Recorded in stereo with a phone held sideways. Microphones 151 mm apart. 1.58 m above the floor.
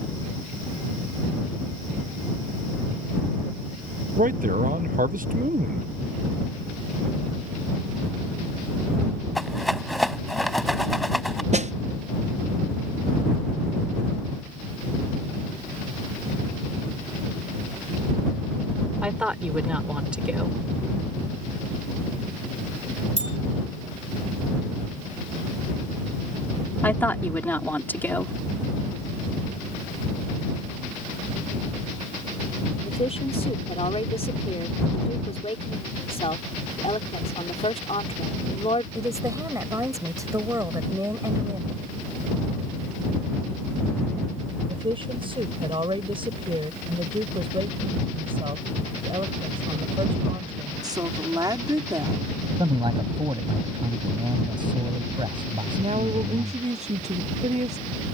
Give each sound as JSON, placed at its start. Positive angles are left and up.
{"t": 4.2, "sound": "a man speaking", "side_deg": -70}
{"t": 9.3, "sound": "a rattle", "side_deg": 0}
{"t": 11.5, "sound": "a snare drum", "side_deg": -50}
{"t": 19.0, "sound": "a woman speaking", "side_deg": -10}
{"t": 23.2, "sound": "a bell", "side_deg": -50}
{"t": 26.8, "sound": "a woman speaking", "side_deg": 15}
{"t": 32.9, "sound": "a woman speaking", "side_deg": 45}
{"t": 39.0, "sound": "a woman speaking", "side_deg": -20}
{"t": 44.7, "sound": "a woman speaking", "side_deg": -35}
{"t": 50.8, "sound": "a woman speaking", "side_deg": -25}
{"t": 52.6, "sound": "a man speaking", "side_deg": -35}
{"t": 55.8, "sound": "a woman speaking", "side_deg": -50}